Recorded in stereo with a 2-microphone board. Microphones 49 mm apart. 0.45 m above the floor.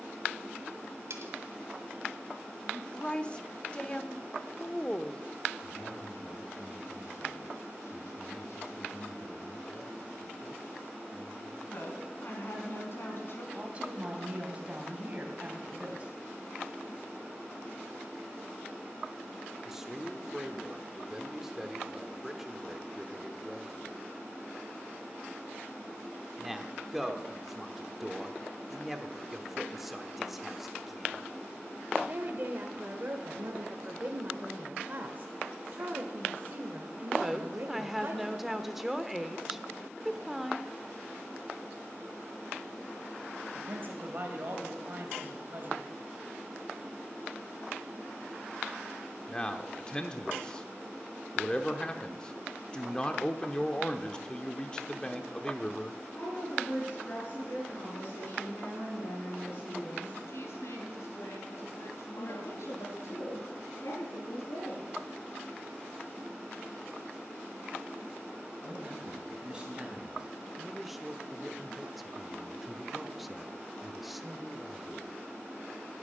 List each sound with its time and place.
1.1 s cutlery clinking: 70° right (ahead or behind), 1.8 m
2.7 s a woman speaking: 25° left (ahead or behind), 0.9 m
5.6 s a man speaking: 70° left (ahead or behind), 2 m
11.7 s a woman speaking: 55° left (ahead or behind), 3.5 m
13.5 s a woman speaking: 30° right (ahead or behind), 3 m
19.6 s a man speaking: 10° right (ahead or behind), 1.2 m
26.4 s a man speaking: 5° right (ahead or behind), 1.1 m
32.0 s a woman speaking: 45° right (ahead or behind), 1.3 m
37.2 s a woman speaking: 5° right (ahead or behind), 0.9 m
43.5 s a man speaking: 50° right (ahead or behind), 2.5 m
49.3 s a man speaking: 20° left (ahead or behind), 0.7 m
56.1 s a woman speaking: 40° left (ahead or behind), 5 m
60.3 s a woman speaking: 70° left (ahead or behind), 4 m
62.2 s a woman speaking: 80° left, 5 m
68.6 s a man speaking: 20° right (ahead or behind), 3 m
70.6 s a man speaking: centre (ahead or behind), 0.8 m